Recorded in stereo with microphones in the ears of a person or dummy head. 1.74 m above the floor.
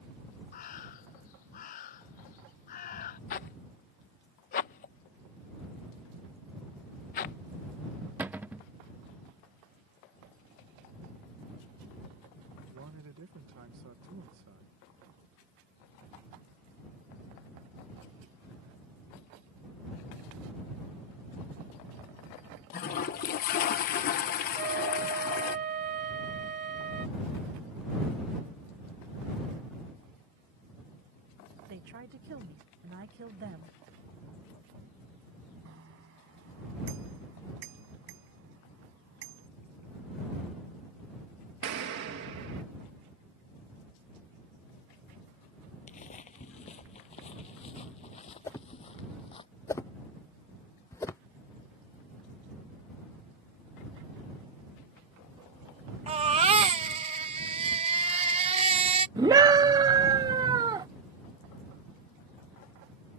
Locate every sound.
0.5 s a bird: 45° left (ahead or behind)
3.3 s a zipper: 40° left (ahead or behind)
8.2 s a cupboard door: 10° right (ahead or behind)
12.7 s a man speaking: 65° right (ahead or behind)
22.7 s a toilet flushing: 45° left (ahead or behind)
24.6 s a flute: 45° right (ahead or behind)
31.7 s a woman speaking: 55° right (ahead or behind)
35.6 s a bicycle bell: 65° right (ahead or behind)
41.6 s an explosion: 60° right (ahead or behind)
45.9 s footsteps: 35° left (ahead or behind); by 49.5 s 30° left (ahead or behind)
48.5 s a whoosh: 15° left (ahead or behind)
56.1 s a baby crying: 30° right (ahead or behind)
59.2 s a scream: 20° right (ahead or behind)